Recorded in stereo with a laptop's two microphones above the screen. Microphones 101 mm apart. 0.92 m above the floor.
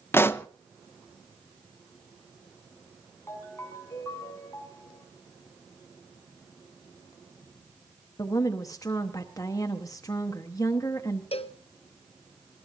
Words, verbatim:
The woman was strong, but Diana was stronger, younger, and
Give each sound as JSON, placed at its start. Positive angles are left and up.
{"t": 0.1, "sound": "a pop", "side_deg": 20, "distance_m": 0.7}
{"t": 3.3, "sound": "a ringtone", "side_deg": 30, "distance_m": 6.0}
{"t": 8.2, "sound": "a woman speaking", "side_deg": 30, "distance_m": 1.0}
{"t": 11.3, "sound": "a cowbell", "side_deg": 75, "distance_m": 0.7}